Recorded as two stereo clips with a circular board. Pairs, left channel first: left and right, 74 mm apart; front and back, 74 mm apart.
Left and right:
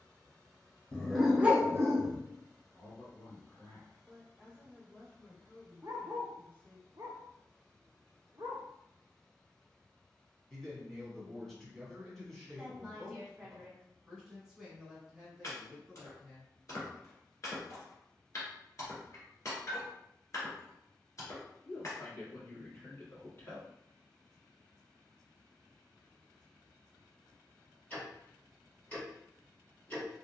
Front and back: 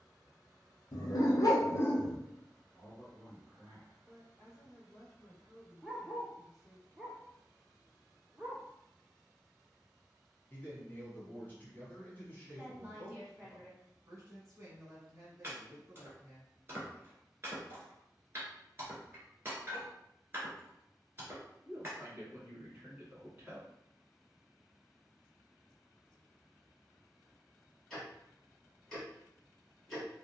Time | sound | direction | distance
0.9 | a dog barking | 15° left | 0.8 m
2.7 | a man speaking | 120° left | 1.5 m
4.0 | a woman speaking | 105° left | 1.0 m
5.8 | a dog barking | 105° right | 0.9 m
10.5 | a man speaking | 10° left | 1.3 m
12.6 | a woman speaking | straight behind | 1.3 m
14.1 | a woman speaking | 175° left | 1.4 m
15.4 | chopping | 125° left | 1.4 m
21.6 | a man speaking | 125° left | 1.5 m
27.9 | ticking | 75° left | 1.6 m